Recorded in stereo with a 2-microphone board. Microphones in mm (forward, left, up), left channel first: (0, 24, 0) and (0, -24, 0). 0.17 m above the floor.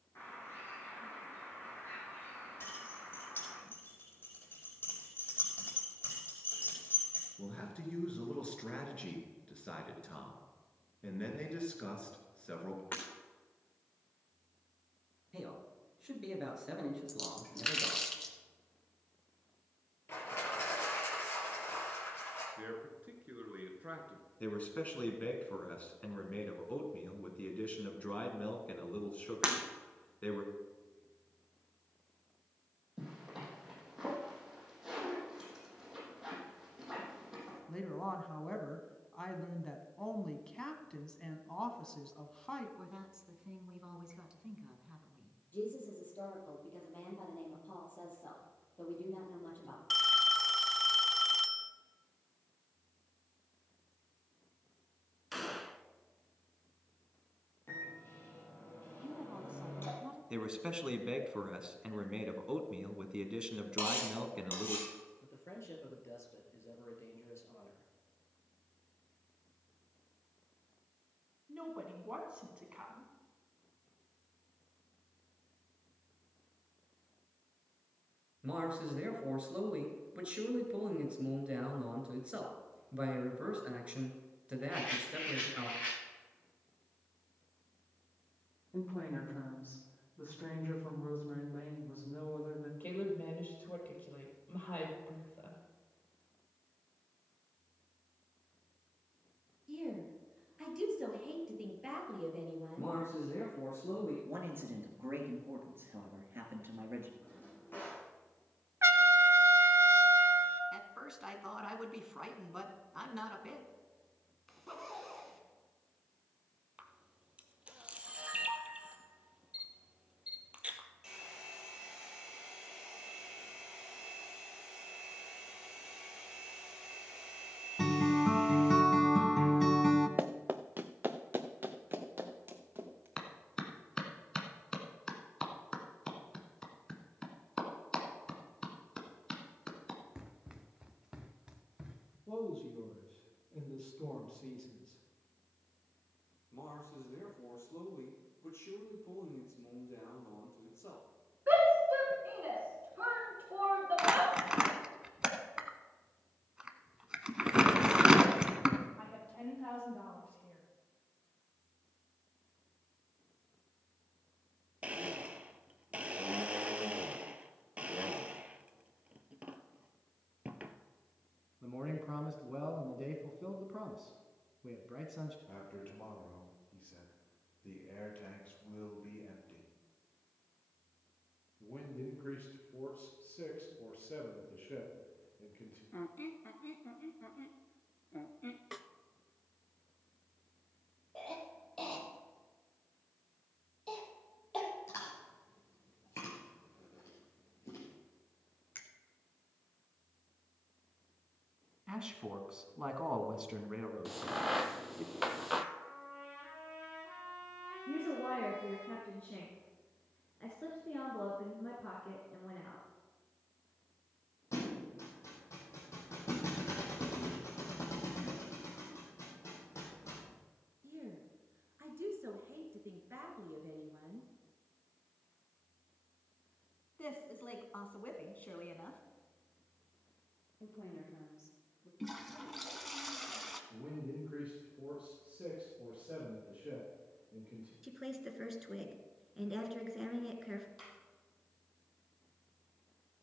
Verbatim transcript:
We'll have to use a little strategy, decided Tom. And then they discussed several... Pail. Should be about seven inches long, never dull. They're particularly attractive. They were specially baked for us and were made of oatmeal with the addition of dried milk and a little sugar. They were... Later on, however, I learned that only captains and officers of height... Well, that's the thing we've always got to think of, haven't we? Jesus is historical because a man by the name of Paul says so, though we do not know much about him. They were specially baked for us and were made of oatmeal with the addition of dried milk and a little... But the friendship of a despot is ever a dangerous honor. Nobody wants him to come. Mars is therefore slowly but surely pulling its moon down onto itself by a reverse action to that which separates out. In plainer terms, the stranger from Rosemary Lane was no other than... Caleb managed to articulate, my Bertha. Dear, I do so hate to think badly of anyone. Mars is therefore slowly... One incident of great importance, however, happened to my regiment. At first I thought I would be frightened, but I'm not a bit. Close yours in the storm seasons. Mars is therefore slowly but surely pulling its moon down onto itself. Mister Penis, turn toward the mouth. I have ten thousand dollars here. The morning promised well, and the day fulfilled the promise. We had bright sunshine. After tomorrow, he said, the air tanks will be empty. The wind increased to force six or seven of the ship and continued. Ash Forks, like all Western railroads. Here's a wire for your Captain Shank. I slipped the envelope into my pocket and went out. Dear, I do so hate to think badly of anyone. This is Lake Ossawippi, surely enough. In plainer terms. The wind increased to force six or seven of the ship and continued. She placed the first twig, and after examining it carefully,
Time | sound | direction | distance
0.1 | a bird | 50° left (ahead or behind) | 5.5 m
2.6 | keys jangling | 55° left (ahead or behind) | 5 m
7.4 | a man speaking | 25° left (ahead or behind) | 2.5 m
12.9 | breaking glass | 40° left (ahead or behind) | 3.5 m
15.3 | a man speaking | 5° right (ahead or behind) | 3 m
17.1 | a splash | 10° left (ahead or behind) | 1.6 m
20.1 | crushing | 55° left (ahead or behind) | 3.5 m
22.6 | a man speaking | 35° right (ahead or behind) | 2.5 m
24.4 | a man speaking | 30° left (ahead or behind) | 1.9 m
29.4 | breaking glass | 15° right (ahead or behind) | 3 m
33.0 | a zipper | 5° right (ahead or behind) | 4 m
37.7 | a woman speaking | 15° left (ahead or behind) | 1.2 m
42.8 | a woman speaking | 15° right (ahead or behind) | 1.5 m
45.5 | a woman speaking | 35° left (ahead or behind) | 4 m
49.9 | a phone ringing | centre (ahead or behind) | 0.6 m
55.3 | a gunshot | centre (ahead or behind) | 0.6 m
57.7 | a microwave | 50° left (ahead or behind) | 4 m
59.0 | a woman speaking | 25° right (ahead or behind) | 1.3 m
60.3 | a man speaking | 20° right (ahead or behind) | 1.2 m
63.8 | cutlery clinking | 50° left (ahead or behind) | 3 m
65.2 | a man speaking | 65° left (ahead or behind) | 2.5 m
71.5 | a woman speaking | 25° right (ahead or behind) | 1.7 m
78.4 | a man speaking | 25° right (ahead or behind) | 3 m
84.7 | a rattle | 30° left (ahead or behind) | 5 m
88.7 | a woman speaking | 40° left (ahead or behind) | 6.5 m
92.8 | a woman speaking | 40° left (ahead or behind) | 4 m
99.7 | a woman speaking | 10° right (ahead or behind) | 4 m
102.8 | a man speaking | 60° left (ahead or behind) | 2.5 m
104.2 | a man speaking | 50° right (ahead or behind) | 2.5 m
107.2 | a drawer | 40° left (ahead or behind) | 5 m
108.8 | a trumpet | 65° right (ahead or behind) | 0.7 m
110.7 | a man speaking | 10° right (ahead or behind) | 1.6 m
114.5 | a zipper | 5° left (ahead or behind) | 1.8 m
116.8 | a camera shutter | 25° right (ahead or behind) | 1.2 m
121.0 | a hair dryer | 10° right (ahead or behind) | 5.5 m
127.8 | a guitar | 5° left (ahead or behind) | 1.1 m
130.2 | running footsteps | 35° right (ahead or behind) | 0.7 m
133.2 | a clap | 15° left (ahead or behind) | 1.4 m
140.2 | running footsteps | 15° right (ahead or behind) | 0.7 m
142.3 | a man speaking | 15° left (ahead or behind) | 4 m
146.5 | a man speaking | 65° left (ahead or behind) | 3.5 m
151.5 | a shout | 45° right (ahead or behind) | 2.5 m
154.0 | crumpling | 20° right (ahead or behind) | 1.0 m
159.0 | a woman speaking | 30° left (ahead or behind) | 6.5 m
164.8 | a blender | 30° right (ahead or behind) | 0.8 m
171.6 | a man speaking | 5° right (ahead or behind) | 1.2 m
175.5 | a man speaking | 30° left (ahead or behind) | 4.5 m
181.6 | a man speaking | 35° left (ahead or behind) | 3 m
185.9 | a squeak | 50° left (ahead or behind) | 0.9 m
188.7 | a snare drum | 5° right (ahead or behind) | 0.6 m
191.2 | a cough | 15° left (ahead or behind) | 5 m
194.9 | chewing | 70° left (ahead or behind) | 4 m
198.8 | a finger snap | 45° left (ahead or behind) | 1.2 m
201.9 | a man speaking | 15° right (ahead or behind) | 1.5 m
204.1 | a crack | 5° right (ahead or behind) | 0.9 m
205.7 | a trumpet | 5° right (ahead or behind) | 5.5 m
207.9 | a woman speaking | 30° left (ahead or behind) | 2.0 m
214.5 | a thud | 75° left (ahead or behind) | 3 m
220.8 | a woman speaking | 60° right (ahead or behind) | 2 m
227.0 | a woman speaking | 35° left (ahead or behind) | 1.2 m
230.6 | a woman speaking | 70° left (ahead or behind) | 4 m
232.0 | a toilet flushing | centre (ahead or behind) | 1.2 m
233.7 | a man speaking | 15° right (ahead or behind) | 3.5 m
237.8 | a woman speaking | 5° right (ahead or behind) | 1.9 m
240.8 | a clap | 5° left (ahead or behind) | 6 m